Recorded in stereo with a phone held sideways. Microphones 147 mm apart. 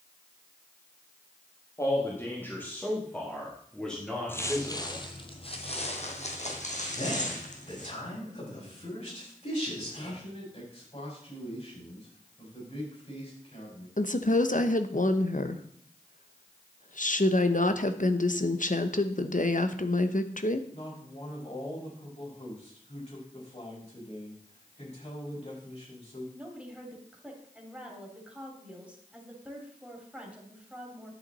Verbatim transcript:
All the danger so far was not visible. Then, the time of the first fishes came. Passionate expostulations of the big-faced cabinet. And suppose I had won her. Should I not have been disenchanted the day after my victory? Not one of all the purple host who took the flag today can tell the definition so... Nobody heard the click and rattle of the cogwheels as the third floor front of the Frogmore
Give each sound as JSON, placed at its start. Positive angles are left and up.
{"t": 1.8, "sound": "a man speaking", "side_deg": 20, "distance_m": 2.0}
{"t": 4.3, "sound": "footsteps", "side_deg": 15, "distance_m": 1.2}
{"t": 6.9, "sound": "a man speaking", "side_deg": 60, "distance_m": 7.0}
{"t": 9.8, "sound": "a man speaking", "side_deg": 45, "distance_m": 6.0}
{"t": 14.0, "sound": "a woman speaking", "side_deg": 70, "distance_m": 0.9}
{"t": 20.7, "sound": "a man speaking", "side_deg": 50, "distance_m": 5.5}
{"t": 26.3, "sound": "a woman speaking", "side_deg": -5, "distance_m": 2.5}